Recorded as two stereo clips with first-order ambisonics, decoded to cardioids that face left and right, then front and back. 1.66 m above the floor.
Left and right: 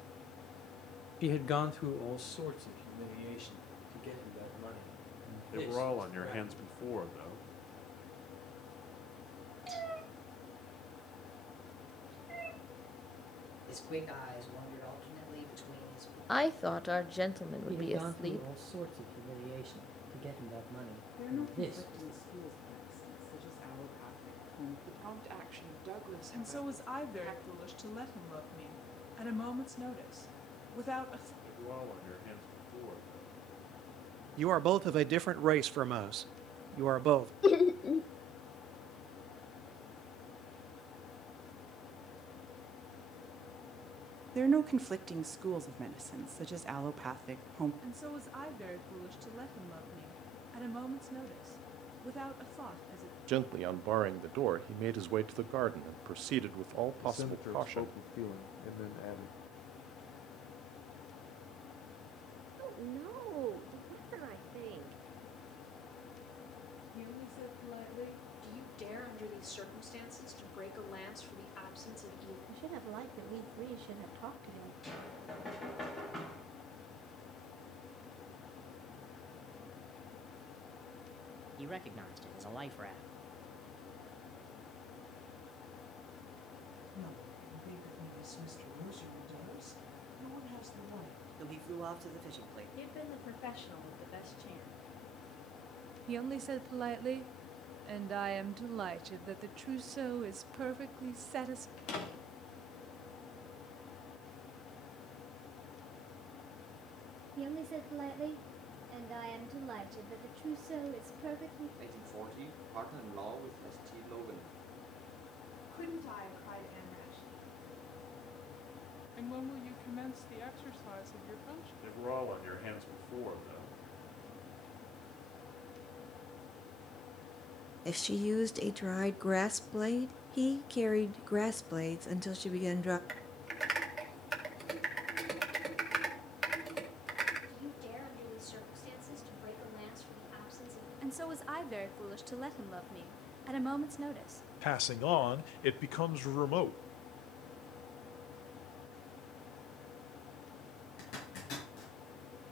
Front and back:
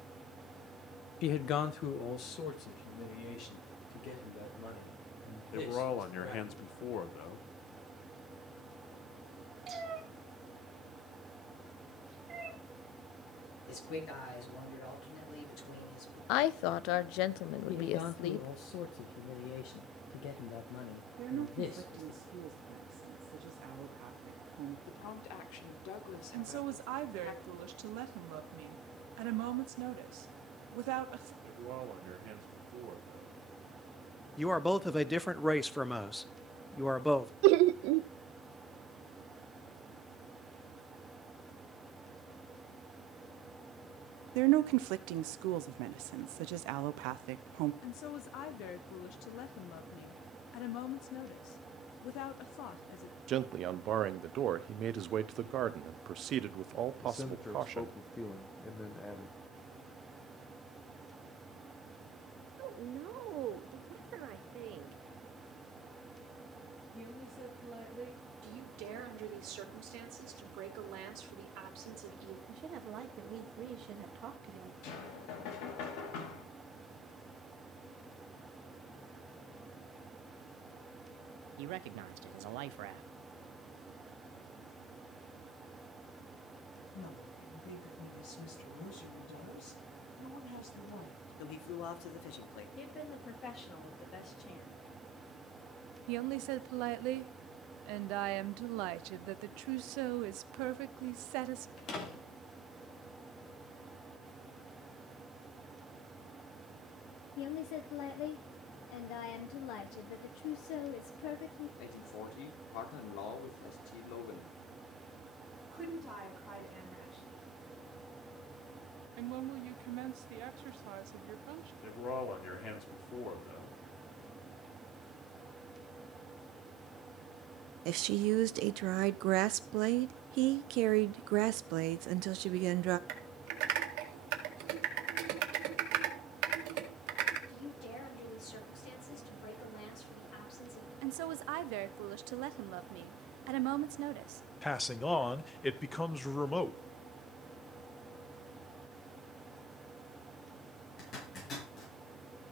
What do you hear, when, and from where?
1.2 s a man speaking: 40° left, 0.7 m; by 6.5 s 50° left, 7 m
5.5 s a man speaking: 35° left, 1.0 m
9.7 s a cat meowing: straight behind, 1.7 m
13.7 s a man speaking: 50° left, 8.5 m
16.3 s a woman speaking: 10° left, 0.6 m
17.7 s a man speaking: 10° right, 1.4 m
21.2 s a woman speaking: 135° left, 2 m
24.9 s a woman speaking: 25° right, 1.8 m
26.3 s a woman speaking: 165° left, 1.9 m
31.4 s a man speaking: 135° left, 1.6 m
34.4 s a man speaking: 80° right, 0.5 m
37.4 s laughter: 160° left, 0.6 m
44.4 s a woman speaking: 165° right, 0.8 m
47.8 s a woman speaking: 5° right, 0.8 m
53.3 s a man speaking: 130° right, 0.8 m
57.0 s a man speaking: 75° left, 0.9 m
62.6 s a woman speaking: 135° right, 1.0 m
66.9 s a woman speaking: 90° left, 2 m
68.4 s a woman speaking: 150° left, 3.5 m
72.5 s a woman speaking: 125° right, 1.5 m
74.8 s knocking: 20° left, 2.5 m
81.6 s a man speaking: straight behind, 0.8 m
86.9 s a woman speaking: 45° left, 9 m
91.4 s a man speaking: 25° right, 1.6 m
92.8 s a woman speaking: 65° left, 2.5 m
96.1 s a woman speaking: 155° right, 0.7 m
101.8 s a door slam: 55° left, 2.5 m
107.4 s a woman speaking: 20° right, 1.0 m
111.8 s a man speaking: 25° right, 1.8 m
115.7 s a woman speaking: 85° left, 5 m
119.2 s a woman speaking: 150° left, 0.9 m
121.8 s a man speaking: 55° left, 4 m
127.8 s a woman speaking: 165° left, 0.7 m
133.1 s typing on a keyboard: straight behind, 1.8 m
137.5 s a woman speaking: 50° left, 7.5 m
141.0 s a woman speaking: straight behind, 0.8 m
144.6 s a man speaking: 80° left, 0.7 m
151.0 s a zipper: 60° left, 6.5 m